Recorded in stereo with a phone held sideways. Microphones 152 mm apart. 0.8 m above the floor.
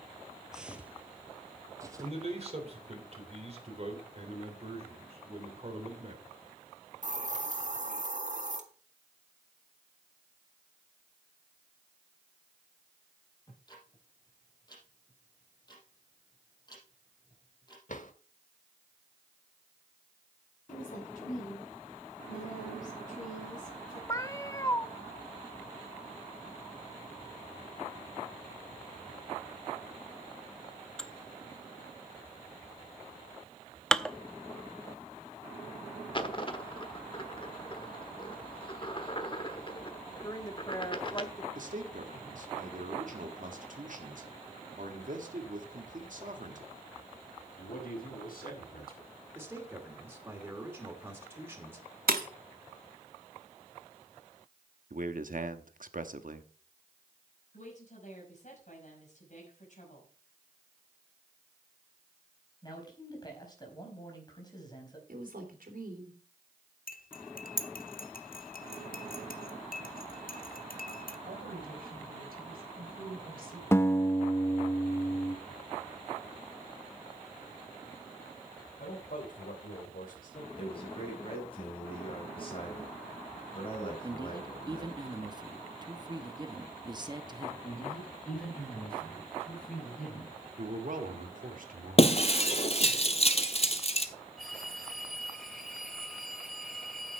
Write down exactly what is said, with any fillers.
In the days subsequent to these devout animadversions, when the Parliament met, the state governments and their original constitutions are invested with complete sovereignty. What do you think was said, Princeton? The state governments, by their original constitutions... He waved his hand expressively. To wait until they are beset by them is to beg for trouble. Now it came to pass that one morning Princess Zenza... It was like a dream. There was a great red thing in the yard beside it, but all that indeed, even animal food, too freely given, is said to have indeed, even animal food, too freely given. You were well on your course to know.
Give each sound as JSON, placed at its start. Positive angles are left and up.
{"t": 0.5, "sound": "footsteps", "side_deg": -5, "distance_m": 1.1}
{"t": 2.0, "sound": "a man speaking", "side_deg": -45, "distance_m": 3.5}
{"t": 7.0, "sound": "a hiss", "side_deg": -55, "distance_m": 1.8}
{"t": 13.5, "sound": "ticking", "side_deg": 25, "distance_m": 5.5}
{"t": 17.9, "sound": "a drawer", "side_deg": 60, "distance_m": 1.1}
{"t": 20.7, "sound": "a woman speaking", "side_deg": 60, "distance_m": 5.5}
{"t": 24.1, "sound": "a cat meowing", "side_deg": 20, "distance_m": 0.7}
{"t": 31.0, "sound": "dishes clattering", "side_deg": 5, "distance_m": 0.7}
{"t": 36.1, "sound": "a dropped coin", "side_deg": 35, "distance_m": 1.1}
{"t": 40.2, "sound": "a woman speaking", "side_deg": 25, "distance_m": 1.3}
{"t": 41.5, "sound": "a man speaking", "side_deg": -60, "distance_m": 2.0}
{"t": 47.6, "sound": "a man speaking", "side_deg": 75, "distance_m": 6.0}
{"t": 49.4, "sound": "a man speaking", "side_deg": -15, "distance_m": 2.5}
{"t": 52.1, "sound": "breaking glass", "side_deg": -90, "distance_m": 1.3}
{"t": 54.9, "sound": "a man speaking", "side_deg": -65, "distance_m": 1.1}
{"t": 57.5, "sound": "a woman speaking", "side_deg": 55, "distance_m": 5.5}
{"t": 62.6, "sound": "a man speaking", "side_deg": 30, "distance_m": 4.5}
{"t": 65.1, "sound": "a woman speaking", "side_deg": -75, "distance_m": 3.0}
{"t": 66.9, "sound": "cutlery clinking", "side_deg": 80, "distance_m": 1.0}
{"t": 71.3, "sound": "a woman speaking", "side_deg": -80, "distance_m": 3.5}
{"t": 73.7, "sound": "a guitar", "side_deg": 15, "distance_m": 0.7}
{"t": 78.8, "sound": "a man speaking", "side_deg": 80, "distance_m": 3.0}
{"t": 80.5, "sound": "a man speaking", "side_deg": 35, "distance_m": 4.5}
{"t": 84.0, "sound": "a man speaking", "side_deg": -30, "distance_m": 1.0}
{"t": 87.6, "sound": "a man speaking", "side_deg": 5, "distance_m": 5.0}
{"t": 90.6, "sound": "a man speaking", "side_deg": -65, "distance_m": 2.0}
{"t": 92.0, "sound": "breaking glass", "side_deg": 45, "distance_m": 1.1}
{"t": 94.4, "sound": "a phone ringing", "side_deg": 0, "distance_m": 7.5}